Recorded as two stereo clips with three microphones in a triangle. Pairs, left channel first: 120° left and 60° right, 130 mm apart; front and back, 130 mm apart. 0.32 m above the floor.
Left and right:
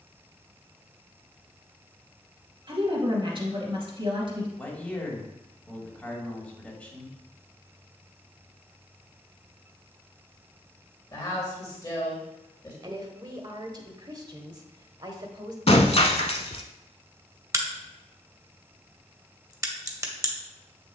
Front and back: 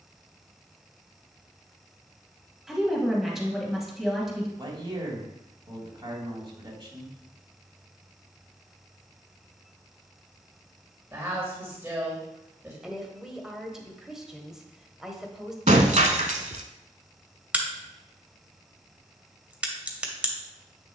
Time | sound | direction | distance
2.7 | a woman speaking | 95° right | 2 m
4.6 | a man speaking | 165° right | 2.0 m
11.1 | a woman speaking | 130° left | 1.6 m
12.8 | a woman speaking | 95° right | 1.1 m
15.7 | breaking glass | 160° left | 0.7 m
17.5 | a crack | 105° right | 1.0 m